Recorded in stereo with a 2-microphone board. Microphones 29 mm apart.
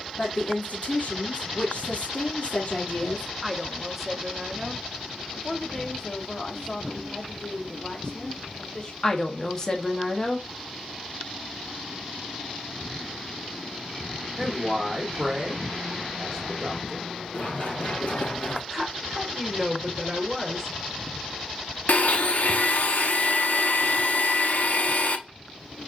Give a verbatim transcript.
But the institutions which sustain such ideas... I don't know, said Bernardo. Before the day was over, I saw that we had to do with a blacksmith, a fish... I don't know, said Bernardo. And why, pray? Asked the doctor. How, how do you know but that I was?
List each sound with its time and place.
0.2 s a woman speaking: 70° left (ahead or behind), 2.5 m
3.4 s a woman speaking: 5° right (ahead or behind), 0.9 m
5.3 s a woman speaking: 35° left (ahead or behind), 1.1 m
9.0 s a woman speaking: 25° left (ahead or behind), 1.1 m
14.4 s a man speaking: 10° right (ahead or behind), 1.4 m
17.3 s running footsteps: 60° left (ahead or behind), 2.5 m; by 18.6 s 55° left (ahead or behind), 3 m
18.7 s a woman speaking: 15° right (ahead or behind), 1.2 m
21.9 s a blender: 60° left (ahead or behind), 0.7 m